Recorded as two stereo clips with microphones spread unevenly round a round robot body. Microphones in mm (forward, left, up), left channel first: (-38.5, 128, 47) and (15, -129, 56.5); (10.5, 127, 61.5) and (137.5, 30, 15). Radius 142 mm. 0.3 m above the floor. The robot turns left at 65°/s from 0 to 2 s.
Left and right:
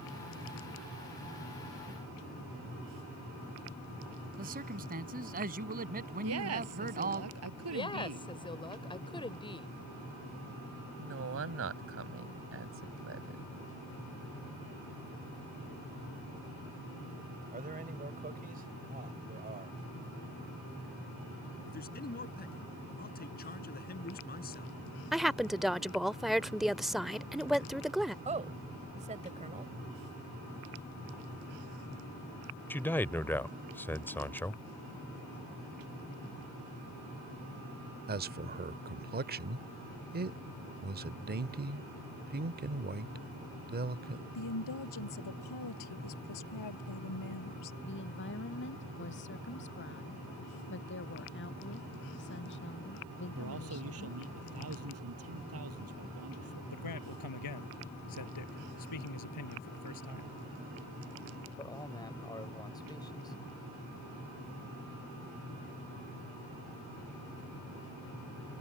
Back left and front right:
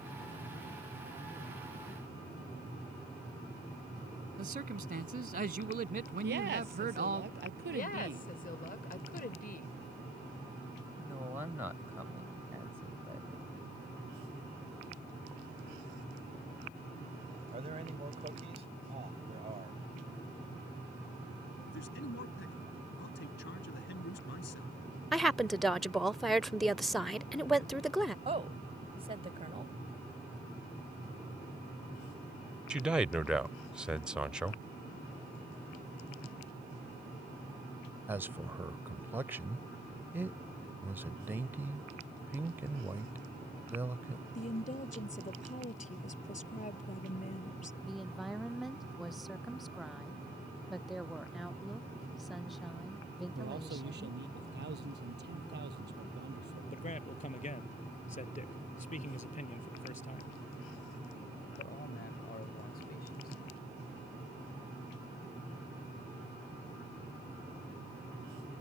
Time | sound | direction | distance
4.4 | a man speaking | 20° right | ?
6.2 | a woman speaking | 45° right | ?
7.7 | a woman speaking | 160° left | ?
11.0 | a woman speaking | 105° right | ?
17.5 | a man speaking | 25° right | ?
21.7 | a man speaking | 155° left | ?
25.1 | a woman speaking | 15° left | ?
28.2 | a woman speaking | 20° right | ?
32.7 | a man speaking | 25° left | ?
38.1 | a man speaking | 70° right | ?
44.4 | a woman speaking | 100° left | ?
47.8 | a woman speaking | 50° left | ?
53.4 | a man speaking | 40° right | ?
56.7 | a man speaking | 100° left | ?
61.6 | a man speaking | 170° left | ?